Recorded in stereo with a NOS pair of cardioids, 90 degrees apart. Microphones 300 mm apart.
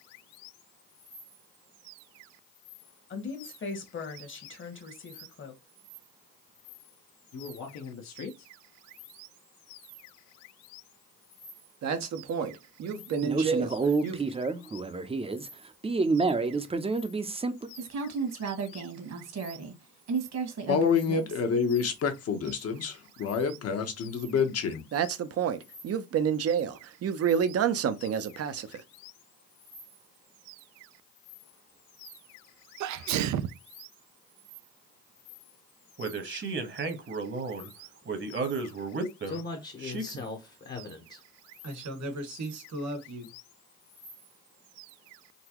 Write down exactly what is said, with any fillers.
Undine's face burned as she turned to receive her cloak. You were walking in the streets? That's the point. You've been in jail. The notion of old You've... Peter, whoever he is, being married is presumed to be simply... His countenance rather gained in austerity, and he scarcely... Following it at a respectful distance, Raya passed into the bedchamber. That's the point. You've been in jail. You've really done something as a pacifist. Whether she and Hank were alone, or the others were with them... So much is she... self-evident. I shall never cease to love you.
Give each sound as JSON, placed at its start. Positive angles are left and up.
{"t": 3.1, "sound": "a woman speaking", "azimuth_deg": 40, "distance_m": 1.3}
{"t": 7.3, "sound": "a man speaking", "azimuth_deg": 65, "distance_m": 0.9}
{"t": 11.8, "sound": "a man speaking", "azimuth_deg": -70, "distance_m": 0.9}
{"t": 13.2, "sound": "a man speaking", "azimuth_deg": -20, "distance_m": 0.6}
{"t": 17.8, "sound": "a woman speaking", "azimuth_deg": -60, "distance_m": 1.5}
{"t": 20.7, "sound": "a man speaking", "azimuth_deg": 55, "distance_m": 1.0}
{"t": 24.9, "sound": "a man speaking", "azimuth_deg": -50, "distance_m": 0.6}
{"t": 32.8, "sound": "a sneeze", "azimuth_deg": -70, "distance_m": 0.5}
{"t": 36.0, "sound": "a man speaking", "azimuth_deg": -40, "distance_m": 1.1}
{"t": 39.3, "sound": "a man speaking", "azimuth_deg": 30, "distance_m": 0.9}
{"t": 41.6, "sound": "a man speaking", "azimuth_deg": -65, "distance_m": 1.9}